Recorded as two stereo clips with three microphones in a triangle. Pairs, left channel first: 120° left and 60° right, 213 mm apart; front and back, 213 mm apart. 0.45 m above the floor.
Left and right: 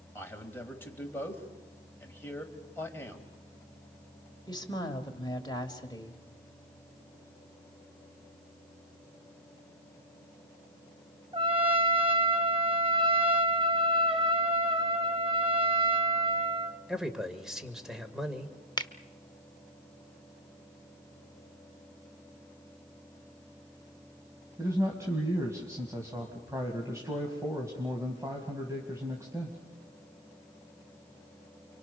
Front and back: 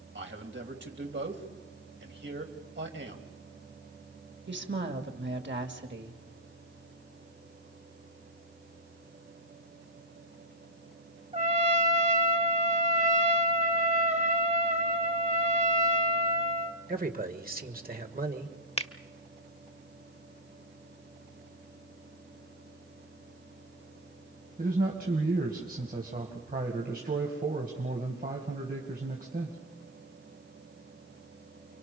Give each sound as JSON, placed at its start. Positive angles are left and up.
{"t": 0.1, "sound": "a man speaking", "azimuth_deg": -160, "distance_m": 3.0}
{"t": 4.5, "sound": "a woman speaking", "azimuth_deg": -175, "distance_m": 2.0}
{"t": 11.3, "sound": "a trumpet", "azimuth_deg": -125, "distance_m": 1.9}
{"t": 16.9, "sound": "a man speaking", "azimuth_deg": -145, "distance_m": 1.8}
{"t": 18.8, "sound": "a finger snap", "azimuth_deg": 50, "distance_m": 0.9}
{"t": 24.6, "sound": "a man speaking", "azimuth_deg": -135, "distance_m": 2.5}